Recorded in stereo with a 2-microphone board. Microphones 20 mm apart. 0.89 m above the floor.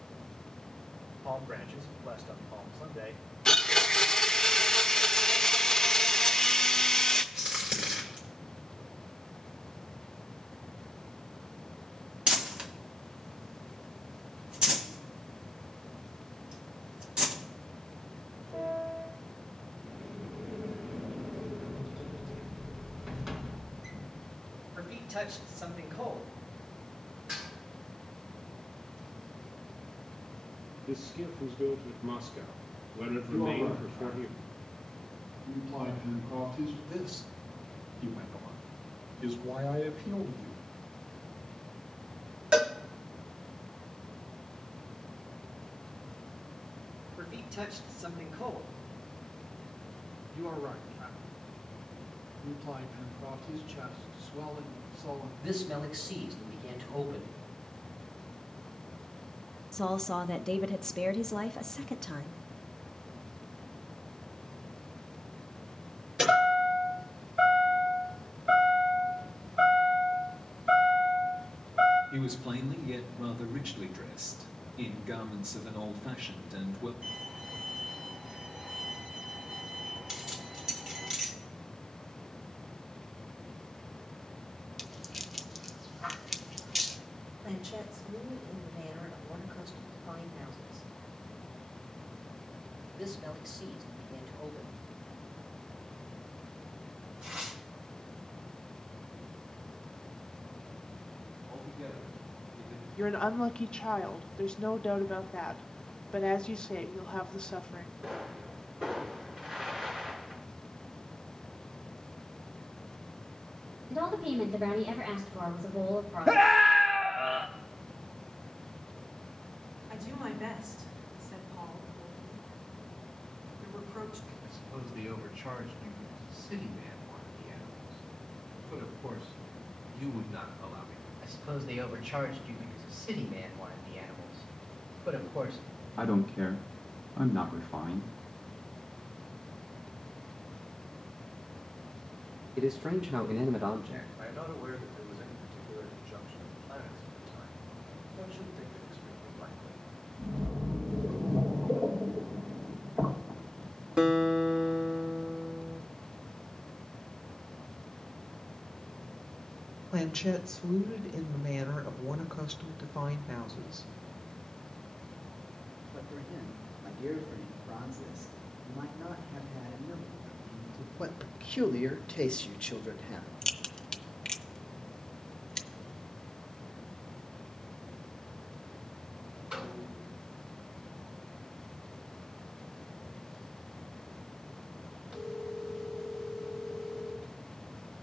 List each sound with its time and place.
1.2 s a man speaking: 75° right (ahead or behind), 2.5 m
3.5 s a blender: 30° left (ahead or behind), 0.8 m
7.3 s a crack: 65° right (ahead or behind), 5 m
12.3 s crumpling: 55° right (ahead or behind), 1.6 m
18.5 s a piano: 70° right (ahead or behind), 3 m
19.8 s a sliding door: 15° right (ahead or behind), 2.0 m
24.8 s a man speaking: 80° right, 4.5 m
27.3 s dishes clattering: 85° right, 6 m
30.9 s a man speaking: 40° right (ahead or behind), 1.1 m
33.3 s a man speaking: 75° right (ahead or behind), 6.5 m
36.9 s a man speaking: 40° right (ahead or behind), 1.7 m
42.5 s a cowbell: 55° right (ahead or behind), 1.3 m
47.2 s a man speaking: 65° right (ahead or behind), 3.5 m
50.3 s a man speaking: 30° right (ahead or behind), 2.5 m
55.4 s a man speaking: 40° right (ahead or behind), 4 m
59.7 s a woman speaking: 25° left (ahead or behind), 0.5 m
66.2 s a chime: 40° right (ahead or behind), 4.5 m
72.1 s a man speaking: 65° right (ahead or behind), 2 m
77.0 s a violin: 85° right, 4 m
80.1 s keys jangling: 25° right (ahead or behind), 2 m
84.8 s a rattle: 5° right (ahead or behind), 0.6 m
87.4 s a woman speaking: 65° right (ahead or behind), 2.5 m
92.9 s a man speaking: 25° right (ahead or behind), 1.9 m
97.2 s tearing paper: 65° right (ahead or behind), 2.5 m
101.5 s a man speaking: 70° right (ahead or behind), 6.5 m
103.0 s a woman speaking: 50° left (ahead or behind), 0.7 m
108.0 s a pop: 60° right (ahead or behind), 6.5 m
113.9 s a woman speaking: 70° right (ahead or behind), 2.0 m
116.3 s a scream: 15° right (ahead or behind), 1.0 m
119.9 s a woman speaking: 55° right (ahead or behind), 5 m
124.4 s a man speaking: 60° right (ahead or behind), 3.5 m
131.2 s a man speaking: 60° right (ahead or behind), 5 m
136.0 s a man speaking: 10° left (ahead or behind), 1.3 m
142.6 s a man speaking: 30° right (ahead or behind), 0.6 m
144.2 s a man speaking: 50° right (ahead or behind), 4.5 m
150.2 s a splash: 70° right (ahead or behind), 2.5 m
154.0 s a guitar: 55° right (ahead or behind), 0.7 m
159.9 s a woman speaking: 25° left (ahead or behind), 0.9 m
165.9 s a man speaking: 70° right (ahead or behind), 4 m
171.0 s a man speaking: 55° left (ahead or behind), 0.7 m
173.4 s a crack: 30° left (ahead or behind), 0.5 m
179.5 s a snare drum: 85° right, 6.5 m
185.1 s a phone ringing: 65° right (ahead or behind), 2.5 m